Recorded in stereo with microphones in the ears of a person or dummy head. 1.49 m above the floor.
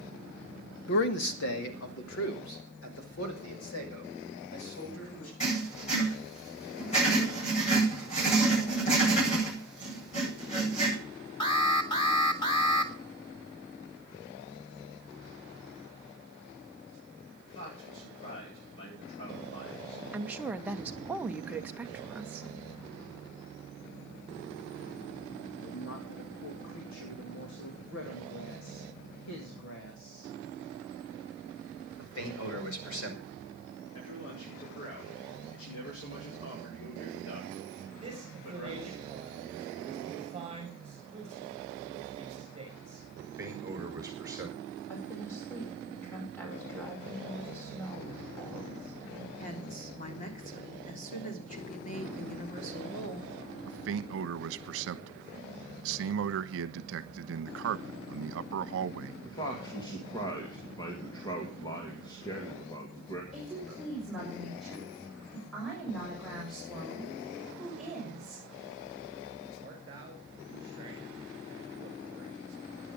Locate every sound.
0.9 s a man speaking: 50° left (ahead or behind), 1.3 m; by 5.3 s 80° left, 7.5 m
5.4 s writing: 30° left (ahead or behind), 9 m
11.4 s an alarm: 30° left (ahead or behind), 2 m
17.4 s a man speaking: 25° left (ahead or behind), 9.5 m
20.1 s a woman speaking: 15° right (ahead or behind), 1.0 m
25.6 s a woman speaking: 60° left (ahead or behind), 2.5 m
32.0 s a man speaking: 80° left, 5.5 m
34.0 s a man speaking: 85° left, 6 m
38.0 s a man speaking: 40° right (ahead or behind), 6.5 m
43.2 s a man speaking: 25° right (ahead or behind), 5 m
44.9 s a woman speaking: 5° left (ahead or behind), 6 m
49.4 s a woman speaking: 35° left (ahead or behind), 3.5 m
53.7 s a man speaking: 70° right (ahead or behind), 1.1 m
59.2 s a man speaking: 15° left (ahead or behind), 2.5 m
63.3 s a woman speaking: 5° right (ahead or behind), 6.5 m
69.6 s a man speaking: 30° right (ahead or behind), 5 m